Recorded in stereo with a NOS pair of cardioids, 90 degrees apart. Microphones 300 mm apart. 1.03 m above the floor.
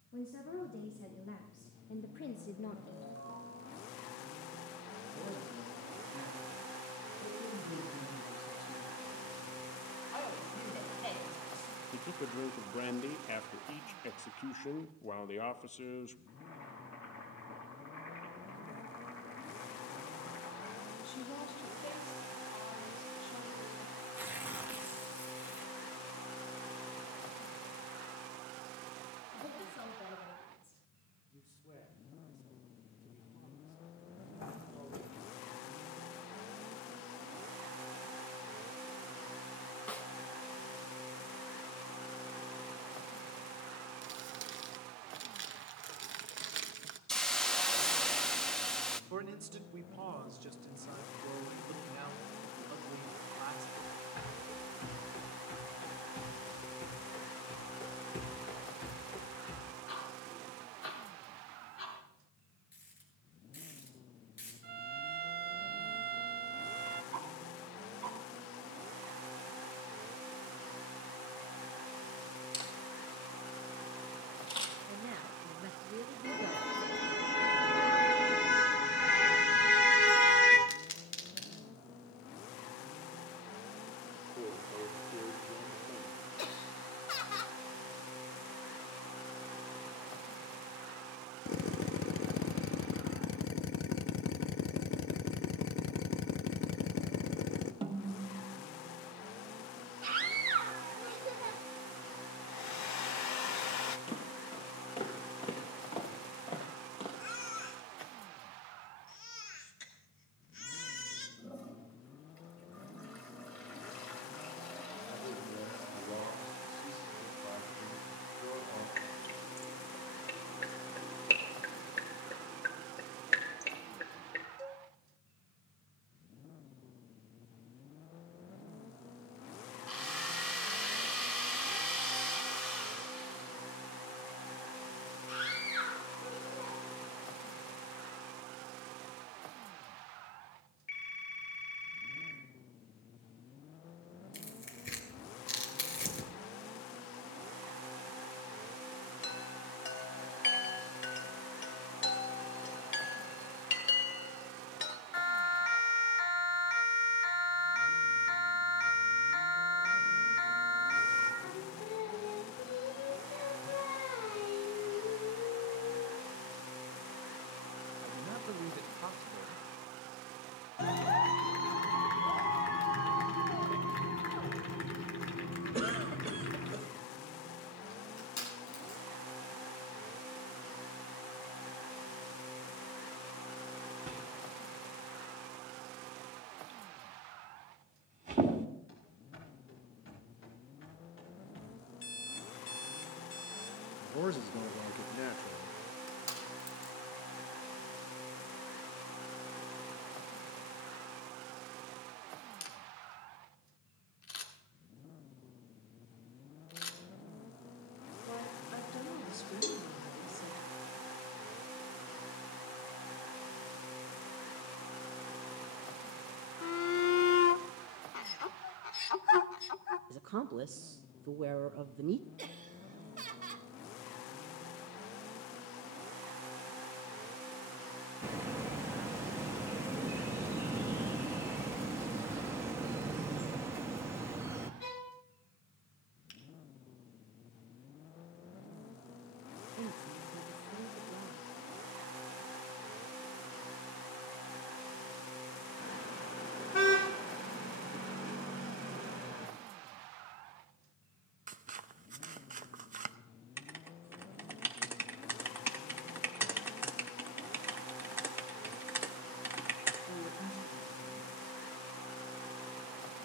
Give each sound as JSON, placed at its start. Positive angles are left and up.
{"t": 0.1, "sound": "a woman speaking", "azimuth_deg": 40, "distance_m": 3.0}
{"t": 2.9, "sound": "a ringtone", "azimuth_deg": 65, "distance_m": 4.5}
{"t": 5.0, "sound": "a man speaking", "azimuth_deg": 50, "distance_m": 7.0}
{"t": 10.1, "sound": "a woman speaking", "azimuth_deg": 20, "distance_m": 8.5}
{"t": 11.9, "sound": "a man speaking", "azimuth_deg": 25, "distance_m": 0.9}
{"t": 16.3, "sound": "boiling", "azimuth_deg": 60, "distance_m": 7.0}
{"t": 21.0, "sound": "a woman speaking", "azimuth_deg": 70, "distance_m": 2.5}
{"t": 24.0, "sound": "tearing paper", "azimuth_deg": -5, "distance_m": 1.0}
{"t": 29.3, "sound": "a woman speaking", "azimuth_deg": 50, "distance_m": 8.5}
{"t": 31.3, "sound": "a man speaking", "azimuth_deg": 25, "distance_m": 4.0}
{"t": 34.2, "sound": "footsteps", "azimuth_deg": 65, "distance_m": 3.0}
{"t": 39.9, "sound": "a snare drum", "azimuth_deg": 5, "distance_m": 0.8}
{"t": 44.0, "sound": "crumpling", "azimuth_deg": -40, "distance_m": 0.9}
{"t": 47.1, "sound": "a hiss", "azimuth_deg": 0, "distance_m": 0.8}
{"t": 49.1, "sound": "a man speaking", "azimuth_deg": -65, "distance_m": 1.7}
{"t": 53.8, "sound": "running footsteps", "azimuth_deg": 35, "distance_m": 6.0}
{"t": 59.9, "sound": "ticking", "azimuth_deg": 45, "distance_m": 6.5}
{"t": 62.7, "sound": "a rattle", "azimuth_deg": 30, "distance_m": 8.0}
{"t": 64.6, "sound": "a violin", "azimuth_deg": -35, "distance_m": 0.6}
{"t": 67.1, "sound": "ticking", "azimuth_deg": -65, "distance_m": 1.6}
{"t": 72.5, "sound": "a camera shutter", "azimuth_deg": 15, "distance_m": 3.5}
{"t": 74.9, "sound": "a woman speaking", "azimuth_deg": -35, "distance_m": 0.8}
{"t": 76.2, "sound": "a car horn", "azimuth_deg": 35, "distance_m": 9.0}
{"t": 80.7, "sound": "a pop", "azimuth_deg": 40, "distance_m": 2.5}
{"t": 84.1, "sound": "a man speaking", "azimuth_deg": 10, "distance_m": 2.5}
{"t": 86.4, "sound": "laughter", "azimuth_deg": 55, "distance_m": 0.9}
{"t": 91.5, "sound": "a drill", "azimuth_deg": 45, "distance_m": 0.9}
{"t": 97.8, "sound": "a snare drum", "azimuth_deg": -20, "distance_m": 1.5}
{"t": 100.0, "sound": "a scream", "azimuth_deg": -30, "distance_m": 1.3}
{"t": 102.4, "sound": "a hair dryer", "azimuth_deg": 65, "distance_m": 1.0}
{"t": 104.1, "sound": "footsteps", "azimuth_deg": 20, "distance_m": 4.0}
{"t": 107.2, "sound": "a baby crying", "azimuth_deg": 45, "distance_m": 1.9}
{"t": 111.4, "sound": "a toilet flushing", "azimuth_deg": 5, "distance_m": 5.5}
{"t": 115.1, "sound": "a man speaking", "azimuth_deg": 65, "distance_m": 5.0}
{"t": 119.0, "sound": "dripping", "azimuth_deg": 10, "distance_m": 1.9}
{"t": 124.6, "sound": "a cowbell", "azimuth_deg": 15, "distance_m": 3.0}
{"t": 129.9, "sound": "a drill", "azimuth_deg": 0, "distance_m": 4.5}
{"t": 135.3, "sound": "a scream", "azimuth_deg": 60, "distance_m": 9.0}
{"t": 140.9, "sound": "a phone ringing", "azimuth_deg": 25, "distance_m": 3.5}
{"t": 144.3, "sound": "tearing paper", "azimuth_deg": 40, "distance_m": 3.0}
{"t": 149.2, "sound": "a chime", "azimuth_deg": 40, "distance_m": 2.0}
{"t": 155.1, "sound": "a siren", "azimuth_deg": 50, "distance_m": 2.0}
{"t": 161.4, "sound": "singing", "azimuth_deg": 60, "distance_m": 0.5}
{"t": 168.0, "sound": "a man speaking", "azimuth_deg": -55, "distance_m": 1.1}
{"t": 170.8, "sound": "a clap", "azimuth_deg": 55, "distance_m": 2.5}
{"t": 175.7, "sound": "a cough", "azimuth_deg": -20, "distance_m": 2.5}
{"t": 177.9, "sound": "crushing", "azimuth_deg": 65, "distance_m": 9.0}
{"t": 184.1, "sound": "a whoosh", "azimuth_deg": -25, "distance_m": 2.0}
{"t": 188.9, "sound": "running footsteps", "azimuth_deg": 45, "distance_m": 6.0}
{"t": 192.0, "sound": "an alarm clock", "azimuth_deg": 45, "distance_m": 2.5}
{"t": 194.0, "sound": "a man speaking", "azimuth_deg": 55, "distance_m": 0.8}
{"t": 196.1, "sound": "crushing", "azimuth_deg": 10, "distance_m": 4.0}
{"t": 202.6, "sound": "a camera shutter", "azimuth_deg": 50, "distance_m": 1.8}
{"t": 208.2, "sound": "a woman speaking", "azimuth_deg": 60, "distance_m": 2.5}
{"t": 209.6, "sound": "a cowbell", "azimuth_deg": 25, "distance_m": 1.4}
{"t": 216.6, "sound": "a shout", "azimuth_deg": 50, "distance_m": 0.7}
{"t": 220.1, "sound": "a woman speaking", "azimuth_deg": -55, "distance_m": 0.6}
{"t": 222.4, "sound": "laughter", "azimuth_deg": -25, "distance_m": 1.0}
{"t": 228.2, "sound": "a bird", "azimuth_deg": -10, "distance_m": 1.3}
{"t": 234.8, "sound": "a violin", "azimuth_deg": 60, "distance_m": 5.0}
{"t": 236.3, "sound": "a finger snap", "azimuth_deg": 55, "distance_m": 3.0}
{"t": 239.8, "sound": "a woman speaking", "azimuth_deg": -50, "distance_m": 0.5}
{"t": 245.8, "sound": "a car horn", "azimuth_deg": 40, "distance_m": 4.0}
{"t": 251.5, "sound": "scissors", "azimuth_deg": -25, "distance_m": 0.6}
{"t": 253.6, "sound": "writing", "azimuth_deg": -10, "distance_m": 1.1}
{"t": 260.1, "sound": "a woman speaking", "azimuth_deg": 50, "distance_m": 2.0}